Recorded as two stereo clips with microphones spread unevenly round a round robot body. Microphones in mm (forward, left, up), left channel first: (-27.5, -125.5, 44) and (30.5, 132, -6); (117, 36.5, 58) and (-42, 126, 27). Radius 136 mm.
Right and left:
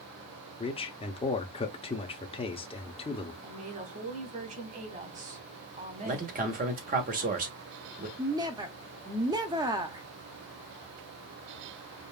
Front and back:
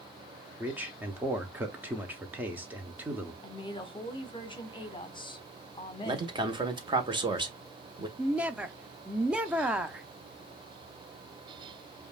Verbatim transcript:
Rich and poor cook too much for taste and too little. May the Holy Virgin aid us. Amen. Let it come from its proper source. With never, never!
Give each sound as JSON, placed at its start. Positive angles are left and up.
{"t": 0.6, "sound": "a man speaking", "azimuth_deg": -170, "distance_m": 0.7}
{"t": 3.4, "sound": "a woman speaking", "azimuth_deg": 35, "distance_m": 1.2}
{"t": 6.0, "sound": "a man speaking", "azimuth_deg": 105, "distance_m": 1.2}
{"t": 8.2, "sound": "a woman speaking", "azimuth_deg": 95, "distance_m": 0.7}